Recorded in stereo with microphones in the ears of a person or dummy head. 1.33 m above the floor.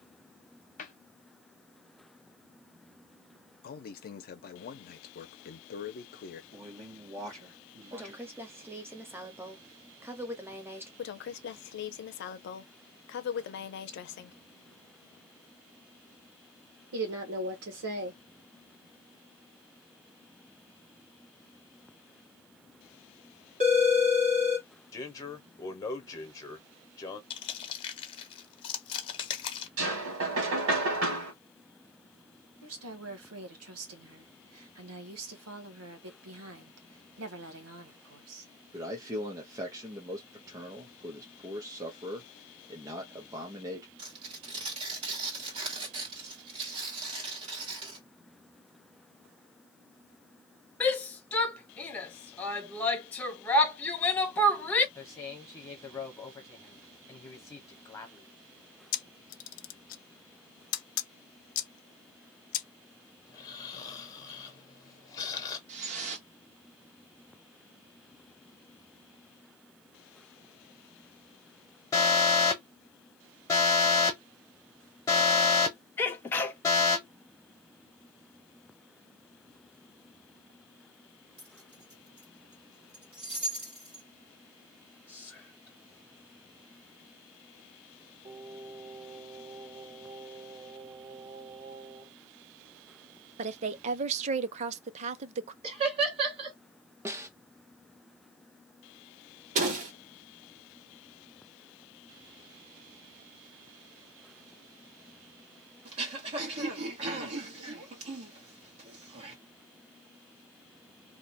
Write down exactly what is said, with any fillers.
All these things have by one night's work been thoroughly cleared. Boiling water. water. Put on crisp lettuce leaves in a salad bowl. Cover with the mayonnaise. Put on crisp lettuce leaves in the salad bowl. Cover with the mayonnaise dressing. He did not know what to say. Ginger or no ginger, John? First I were afraid of trusting her, and I used to follow her a bit behind, never letting on, of course. But I feel an affection the most paternal for this poor sufferer, and not abominate. Mister Penis, I'd like to wrap you in a burrito. So saying, she gave the robe over to him, and he received it gladly. But if they ever strayed across the path of the...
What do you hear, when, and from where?
0.8 s a cupboard door: 35° left (ahead or behind), 0.8 m
3.6 s a man speaking: 45° left (ahead or behind), 0.7 m
6.5 s a man speaking: 25° right (ahead or behind), 1.1 m
7.9 s a woman speaking: 15° right (ahead or behind), 0.7 m
11.0 s a woman speaking: 60° left (ahead or behind), 0.6 m
16.9 s a woman speaking: 65° right (ahead or behind), 1.0 m
23.6 s a phone ringing: 35° right (ahead or behind), 1.6 m
24.9 s a man speaking: 15° left (ahead or behind), 0.8 m
27.3 s crushing: 35° left (ahead or behind), 1.0 m
29.8 s knocking: 75° right (ahead or behind), 1.4 m
32.6 s a woman speaking: 80° right, 1.1 m
38.7 s a man speaking: 15° right (ahead or behind), 0.7 m
44.0 s tearing paper: 30° right (ahead or behind), 1.5 m
50.8 s a shout: 15° left (ahead or behind), 1.0 m
55.0 s a man speaking: 15° left (ahead or behind), 1.0 m
58.9 s a camera shutter: 50° left (ahead or behind), 0.7 m
63.3 s snoring: 25° left (ahead or behind), 1.1 m
65.7 s dripping: 40° right (ahead or behind), 1.2 m
71.9 s an alarm: 10° left (ahead or behind), 1.1 m
76.0 s a sneeze: 15° left (ahead or behind), 0.9 m
81.4 s keys jangling: 25° right (ahead or behind), 1.3 m
85.1 s whispering: 5° right (ahead or behind), 1.2 m
88.2 s singing: 25° right (ahead or behind), 1.2 m
93.4 s a woman speaking: 35° right (ahead or behind), 0.5 m
95.6 s laughter: 30° right (ahead or behind), 1.5 m
97.0 s a snare drum: 10° right (ahead or behind), 0.6 m
99.5 s a door slam: 40° right (ahead or behind), 1.5 m
105.8 s throat clearing: 30° right (ahead or behind), 1.3 m